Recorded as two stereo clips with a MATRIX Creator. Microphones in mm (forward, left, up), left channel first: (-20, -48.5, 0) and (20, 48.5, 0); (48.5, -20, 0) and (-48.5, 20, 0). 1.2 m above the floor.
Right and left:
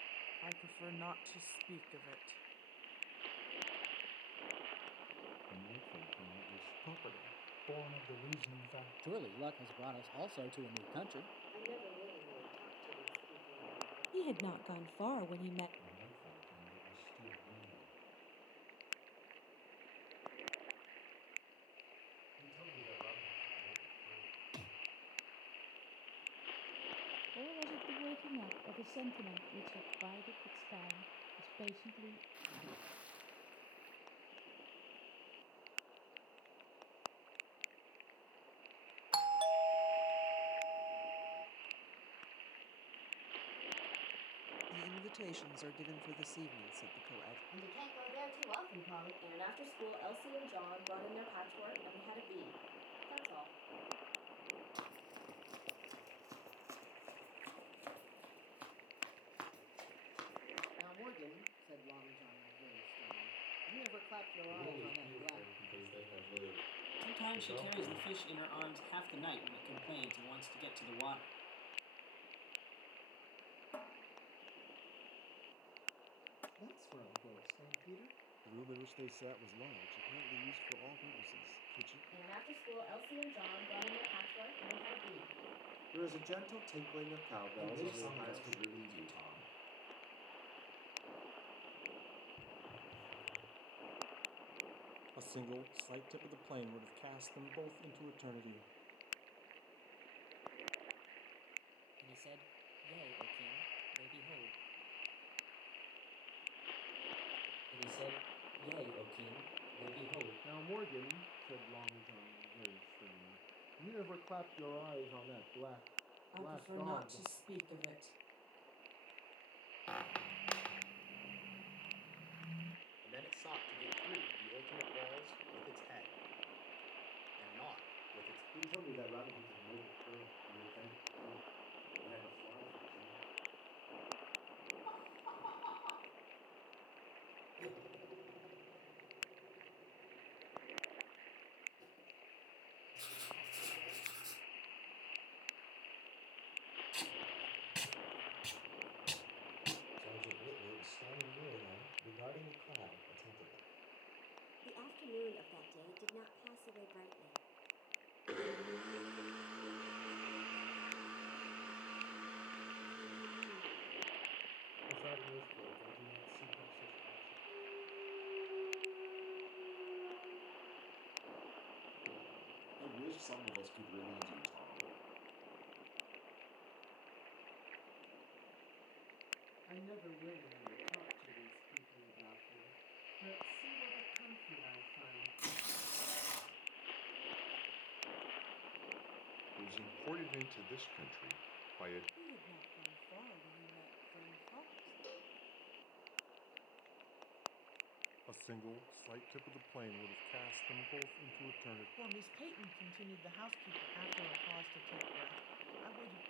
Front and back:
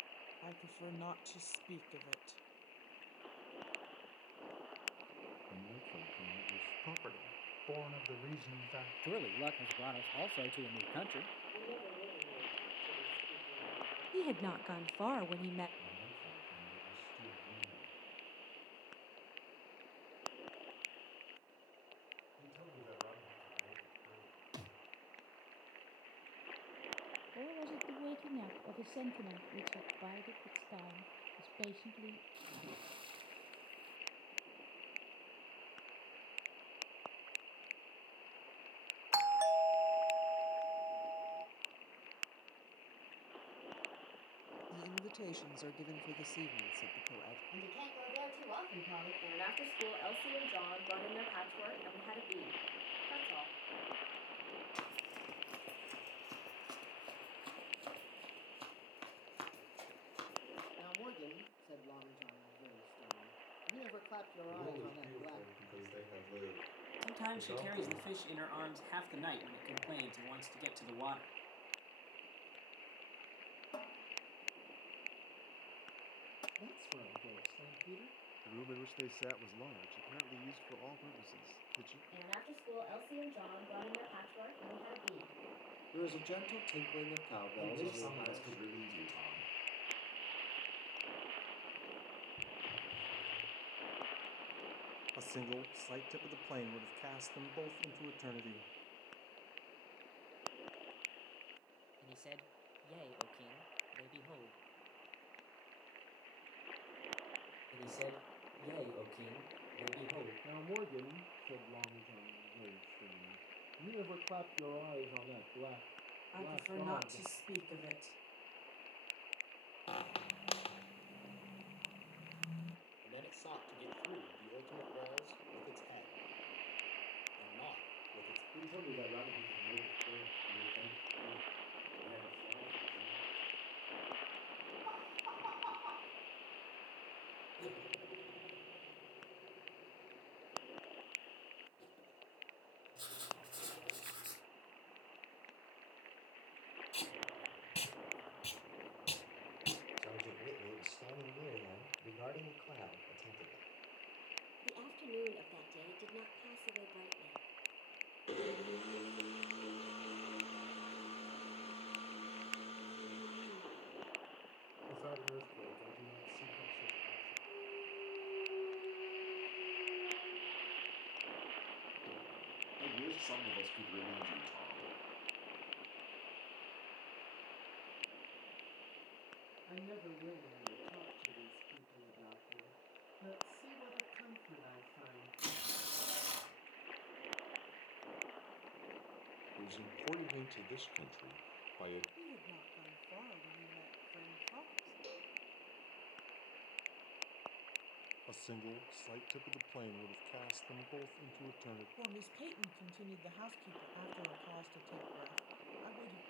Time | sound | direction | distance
0.4 | a woman speaking | 5° right | 0.6 m
5.5 | a man speaking | 135° right | 0.7 m
6.8 | a man speaking | 120° right | 1.4 m
9.0 | a man speaking | 50° left | 0.6 m
11.5 | a woman speaking | 15° left | 4.5 m
14.1 | a woman speaking | 120° right | 0.8 m
15.8 | a man speaking | 160° left | 8.5 m
22.4 | a man speaking | 150° left | 9.5 m
24.5 | a thud | 110° left | 1.8 m
27.4 | a woman speaking | 120° left | 0.7 m
32.3 | a splash | 145° left | 0.8 m
39.1 | a doorbell | 95° left | 0.9 m
44.7 | a woman speaking | 20° right | 0.5 m
47.5 | a woman speaking | 155° left | 8 m
49.2 | a woman speaking | 55° left | 4.5 m
54.8 | running footsteps | 60° left | 1.6 m
60.8 | a man speaking | 25° left | 3 m
64.5 | a man speaking | 100° left | 5.5 m
67.0 | a man speaking | 150° right | 3 m
73.7 | a cupboard door | 45° right | 0.8 m
76.6 | a man speaking | 165° right | 1.4 m
78.5 | a man speaking | 55° left | 0.6 m
82.1 | a woman speaking | 140° left | 6.5 m
85.9 | a man speaking | 10° left | 2.5 m
87.6 | a man speaking | 110° left | 4 m
92.4 | footsteps | 165° right | 4.5 m
95.2 | a man speaking | 95° left | 1.0 m
102.0 | a man speaking | 75° left | 1.1 m
107.7 | a man speaking | 105° left | 4.5 m
110.4 | a man speaking | 150° left | 1.3 m
116.3 | a woman speaking | 90° left | 4 m
119.9 | a squeak | 35° right | 0.6 m
123.0 | a man speaking | 15° right | 1.9 m
128.5 | a man speaking | 165° left | 3.5 m
134.8 | laughter | 150° right | 1.6 m
137.6 | cutlery clinking | 15° left | 2.5 m
142.9 | writing | 115° left | 4.5 m
146.9 | tape being pulled | 20° right | 2.5 m
150.0 | a man speaking | 75° left | 5 m
154.7 | a woman speaking | straight behind | 2.5 m
158.3 | a blender | 10° right | 3.5 m
164.9 | a man speaking | 70° left | 4.5 m
167.4 | a clunk | 15° left | 1.3 m
172.8 | a man speaking | 80° left | 3 m
179.7 | a woman speaking | 165° left | 7.5 m
185.4 | tearing paper | 175° left | 4 m
189.6 | a man speaking | 35° right | 1.3 m
192.2 | a woman speaking | 150° right | 1.6 m
195.0 | a cowbell | 175° left | 1.4 m
198.3 | a man speaking | 45° right | 0.6 m
202.0 | a woman speaking | 145° left | 1.3 m